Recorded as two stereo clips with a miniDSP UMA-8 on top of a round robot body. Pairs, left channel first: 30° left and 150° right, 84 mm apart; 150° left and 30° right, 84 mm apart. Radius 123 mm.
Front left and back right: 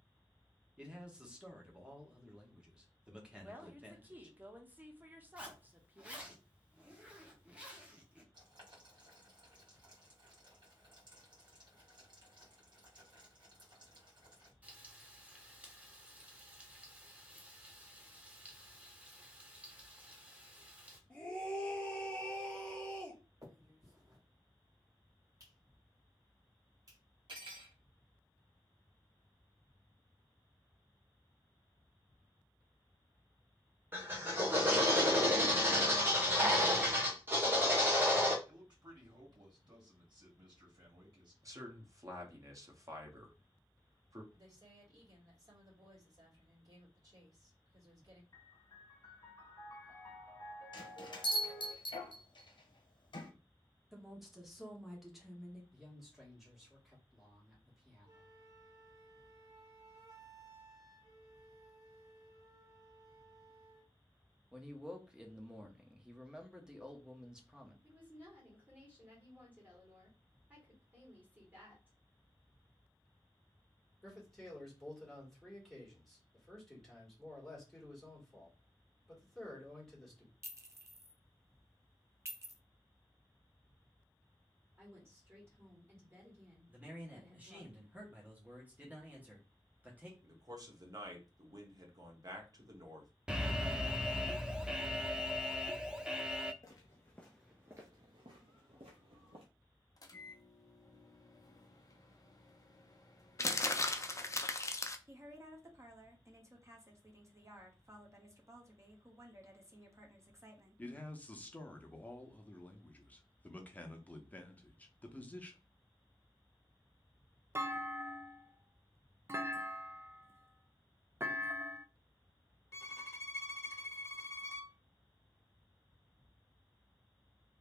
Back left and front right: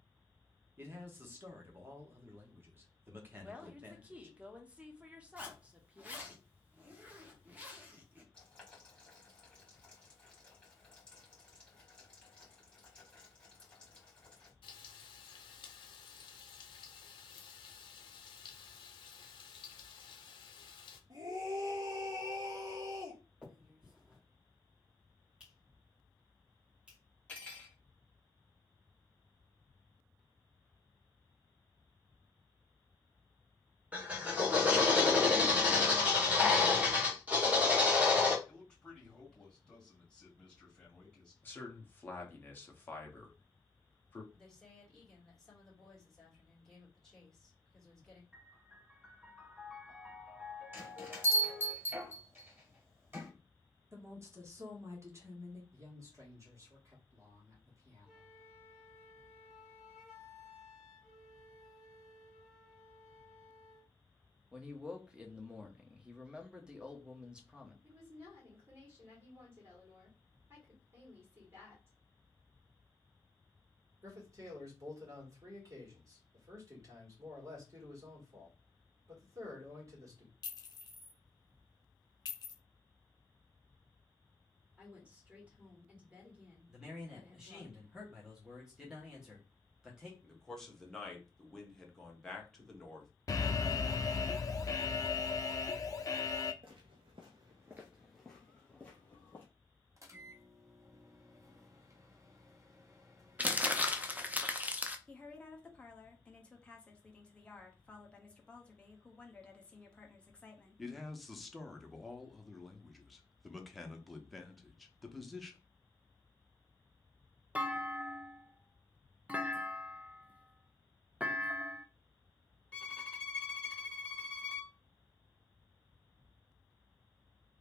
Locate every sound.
0.8 s a man speaking: 75° right, 1.2 m
3.4 s a woman speaking: 95° right, 0.9 m
5.4 s a zipper: 85° right, 1.2 m
8.3 s boiling: 130° right, 2.5 m
14.6 s frying: 135° left, 0.6 m
21.1 s a scream: 45° right, 1.0 m
23.4 s a finger snap: 105° right, 2.0 m
27.3 s cutlery clinking: 135° right, 1.6 m
33.9 s a drill: 95° right, 1.5 m
38.5 s a man speaking: 125° right, 2.5 m
41.4 s a man speaking: 155° right, 1.2 m
44.3 s a woman speaking: 125° right, 2.5 m
48.3 s a piano: 50° left, 1.6 m
50.7 s a bell: 35° left, 1.3 m
53.9 s a woman speaking: 65° right, 1.3 m
55.7 s a man speaking: 60° right, 1.8 m
58.1 s a flute: 110° right, 2.0 m
64.5 s a man speaking: 85° right, 0.9 m
67.8 s a woman speaking: 85° right, 1.7 m
74.0 s a man speaking: 55° right, 2 m
80.4 s a clink: 160° left, 0.9 m
84.8 s a woman speaking: 105° right, 2.0 m
86.7 s a man speaking: 100° right, 1.3 m
90.2 s a man speaking: 125° right, 1.3 m
93.3 s an alarm: 135° left, 0.6 m
96.6 s footsteps: 15° right, 0.7 m; by 99.5 s 145° right, 1.2 m
100.0 s a microwave: 5° left, 0.9 m
103.4 s crumpling: 25° left, 0.6 m
105.1 s a woman speaking: 145° right, 1.1 m
110.8 s a man speaking: 60° left, 0.9 m
117.5 s a clunk: 100° right, 0.5 m
122.7 s a violin: 80° left, 0.7 m